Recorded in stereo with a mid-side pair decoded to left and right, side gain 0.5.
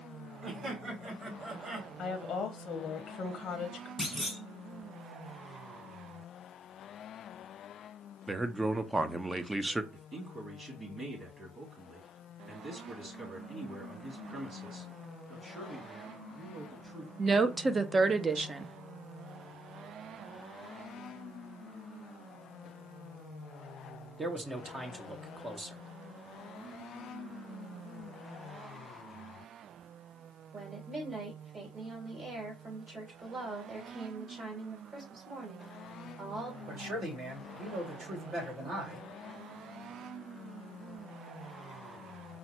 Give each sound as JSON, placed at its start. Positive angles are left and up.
{"t": 0.4, "sound": "laughter", "azimuth_deg": -50, "distance_m": 3.5}
{"t": 2.0, "sound": "a woman speaking", "azimuth_deg": 50, "distance_m": 0.7}
{"t": 4.0, "sound": "a clunk", "azimuth_deg": 0, "distance_m": 1.3}
{"t": 8.3, "sound": "a man speaking", "azimuth_deg": -15, "distance_m": 0.5}
{"t": 9.9, "sound": "a man speaking", "azimuth_deg": -30, "distance_m": 3.0}
{"t": 15.3, "sound": "a man speaking", "azimuth_deg": -25, "distance_m": 2.5}
{"t": 17.2, "sound": "a woman speaking", "azimuth_deg": -30, "distance_m": 0.5}
{"t": 24.2, "sound": "a man speaking", "azimuth_deg": -30, "distance_m": 0.8}
{"t": 30.5, "sound": "a woman speaking", "azimuth_deg": -45, "distance_m": 3.0}
{"t": 36.7, "sound": "a man speaking", "azimuth_deg": -55, "distance_m": 2.0}